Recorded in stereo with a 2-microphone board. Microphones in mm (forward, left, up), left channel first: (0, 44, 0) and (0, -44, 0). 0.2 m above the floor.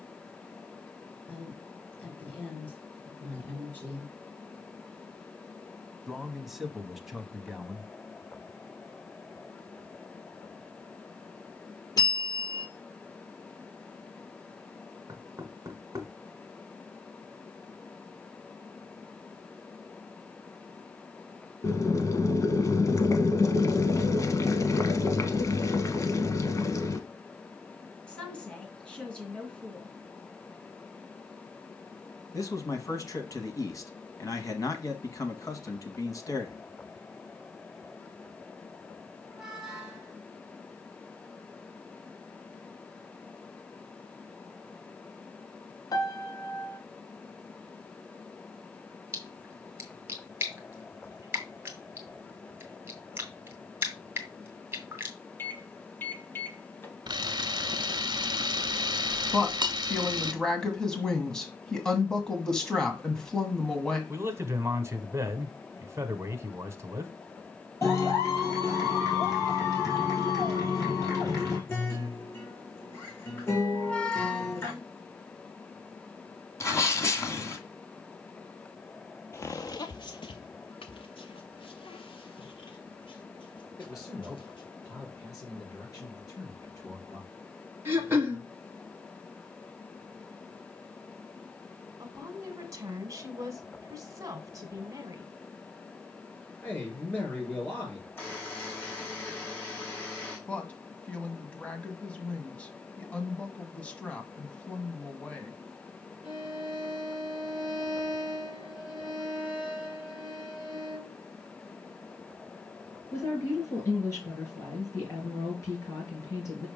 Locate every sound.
1.3 s a woman speaking: 20° left (ahead or behind), 4.5 m
6.1 s a man speaking: 5° right (ahead or behind), 1.0 m
12.0 s a bell: 45° left (ahead or behind), 4 m
15.1 s knocking: 35° right (ahead or behind), 1.2 m
21.6 s boiling: 35° left (ahead or behind), 0.9 m
28.1 s a woman speaking: 10° left (ahead or behind), 2.5 m
32.3 s a man speaking: 40° left (ahead or behind), 1.3 m
39.2 s a squeak: 5° right (ahead or behind), 1.3 m
45.9 s a piano: 45° left (ahead or behind), 1.0 m
49.1 s a splash: 25° right (ahead or behind), 1.6 m
55.4 s a microwave: 25° left (ahead or behind), 1.0 m
57.1 s a camera shutter: 55° right (ahead or behind), 0.8 m
59.3 s a woman speaking: 10° left (ahead or behind), 1.7 m
64.1 s a man speaking: 30° right (ahead or behind), 1.1 m
67.8 s a clap: 35° left (ahead or behind), 3.5 m
71.7 s a guitar: 30° left (ahead or behind), 4 m
73.7 s a squeak: 15° left (ahead or behind), 1.2 m
76.6 s a sneeze: 35° left (ahead or behind), 1.6 m
79.3 s footsteps: 30° left (ahead or behind), 0.8 m; by 84.7 s 65° left (ahead or behind), 3 m
83.8 s a man speaking: 40° left (ahead or behind), 3.5 m
87.8 s throat clearing: 25° right (ahead or behind), 1.6 m
92.0 s a woman speaking: 40° right (ahead or behind), 1.5 m
96.6 s a man speaking: 25° left (ahead or behind), 4 m
98.2 s a buzzer: 25° left (ahead or behind), 3.5 m
100.5 s a woman speaking: 15° left (ahead or behind), 1.1 m
106.2 s a violin: 55° left (ahead or behind), 3 m
113.1 s a woman speaking: 35° left (ahead or behind), 3.5 m